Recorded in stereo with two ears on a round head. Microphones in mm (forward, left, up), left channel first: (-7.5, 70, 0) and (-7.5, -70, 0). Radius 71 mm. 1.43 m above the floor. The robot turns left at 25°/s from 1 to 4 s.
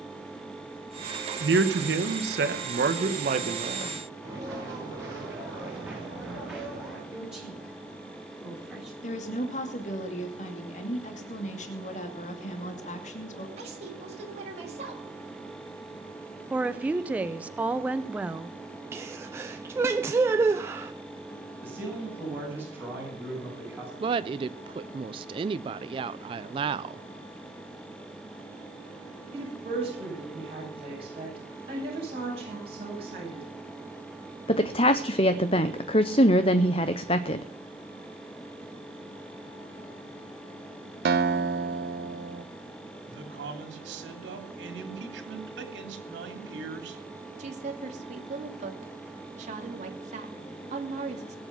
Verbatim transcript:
Near to him sat Margaret Liebenthal. Your tea. Oh, fresh. There is no possibility of finding any explanation whatever of Hamlet's actions or... I speak mostly better myself. For a few days, all went well. Drink it! The ceiling of the largest drawing room of the castle. But it'd put most anybody out, I allow. It burst through the hadn't I expect. I never saw a chap so excited. But the catastrophe at the bank occurred sooner than he had expected. The Commons sent up an impeachment against nine peers. She said her sweet little foot, shod in white satin, on Marius's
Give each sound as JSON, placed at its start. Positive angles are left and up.
{"t": 1.4, "sound": "a man speaking", "azimuth_deg": -80, "distance_m": 1.6}
{"t": 4.2, "sound": "footsteps", "side_deg": -25, "distance_m": 8.0}
{"t": 7.1, "sound": "a woman speaking", "side_deg": -5, "distance_m": 8.0}
{"t": 9.0, "sound": "a woman speaking", "side_deg": 45, "distance_m": 2.5}
{"t": 13.6, "sound": "a woman speaking", "side_deg": -45, "distance_m": 6.0}
{"t": 16.5, "sound": "a woman speaking", "side_deg": -10, "distance_m": 0.9}
{"t": 18.9, "sound": "a sneeze", "side_deg": -15, "distance_m": 0.6}
{"t": 21.6, "sound": "a man speaking", "side_deg": -15, "distance_m": 8.5}
{"t": 24.0, "sound": "a woman speaking", "side_deg": -30, "distance_m": 0.5}
{"t": 29.3, "sound": "a woman speaking", "side_deg": -40, "distance_m": 9.5}
{"t": 34.5, "sound": "a woman speaking", "side_deg": 35, "distance_m": 0.6}
{"t": 41.0, "sound": "a guitar", "side_deg": -65, "distance_m": 0.9}
{"t": 43.1, "sound": "a man speaking", "side_deg": -85, "distance_m": 3.0}
{"t": 47.4, "sound": "a woman speaking", "side_deg": -50, "distance_m": 2.5}